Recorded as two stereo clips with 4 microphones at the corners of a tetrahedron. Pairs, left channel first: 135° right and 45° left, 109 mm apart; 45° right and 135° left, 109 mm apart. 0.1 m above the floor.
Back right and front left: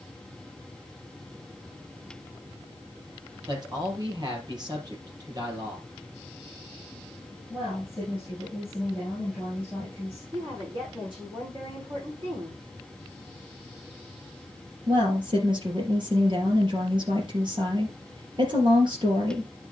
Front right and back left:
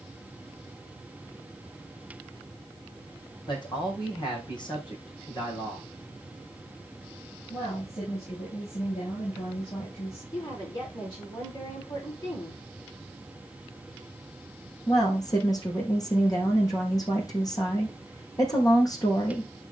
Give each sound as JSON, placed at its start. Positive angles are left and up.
{"t": 3.5, "sound": "a man speaking", "azimuth_deg": 0, "distance_m": 3.5}
{"t": 7.5, "sound": "a woman speaking", "azimuth_deg": -25, "distance_m": 6.0}
{"t": 10.3, "sound": "a woman speaking", "azimuth_deg": 0, "distance_m": 8.0}
{"t": 14.9, "sound": "a woman speaking", "azimuth_deg": 5, "distance_m": 3.5}